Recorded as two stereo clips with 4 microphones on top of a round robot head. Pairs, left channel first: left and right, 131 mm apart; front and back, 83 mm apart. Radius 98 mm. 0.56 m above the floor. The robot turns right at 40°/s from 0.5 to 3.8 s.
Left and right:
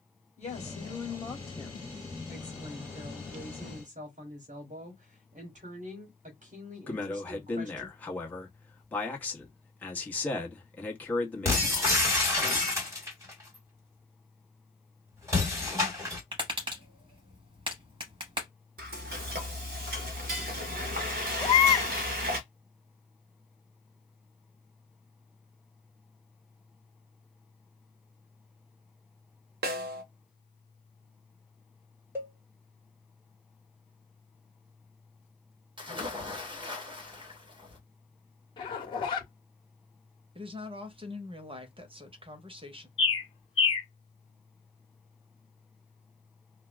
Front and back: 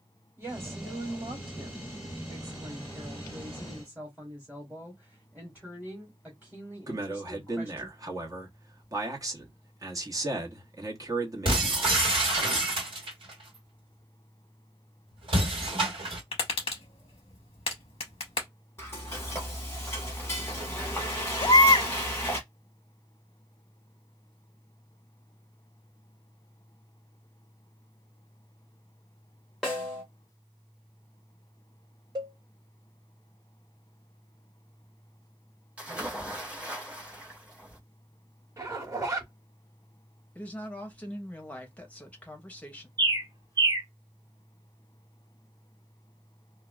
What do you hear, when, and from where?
0.4 s a woman speaking: 120° left, 1.1 m; by 7.9 s 110° right, 1.1 m
6.9 s a man speaking: 165° left, 1.1 m
11.4 s breaking glass: 160° right, 1.4 m
16.3 s tapping: 30° right, 0.6 m
18.8 s frying: 75° right, 0.5 m
21.4 s a baby crying: 25° left, 0.6 m
29.6 s a snare drum: 90° right, 0.6 m
32.1 s a cowbell: 165° right, 1.5 m
35.8 s a splash: 115° right, 1.4 m
38.6 s a zipper: 135° left, 1.3 m
40.4 s a woman speaking: 70° right, 0.8 m
43.0 s a bird: 135° left, 1.0 m